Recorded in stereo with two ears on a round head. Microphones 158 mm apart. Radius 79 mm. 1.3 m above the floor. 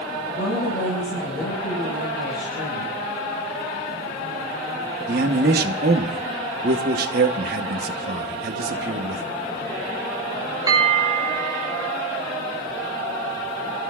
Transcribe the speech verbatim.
One of the ladies had literally on their string. The ammunition only with which Ayrton had been supplied had disappeared with him.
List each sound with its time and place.
0.4 s a woman speaking: 65° left (ahead or behind), 5.5 m
5.1 s a man speaking: 55° right (ahead or behind), 1.0 m
10.7 s a bell: 20° right (ahead or behind), 2.5 m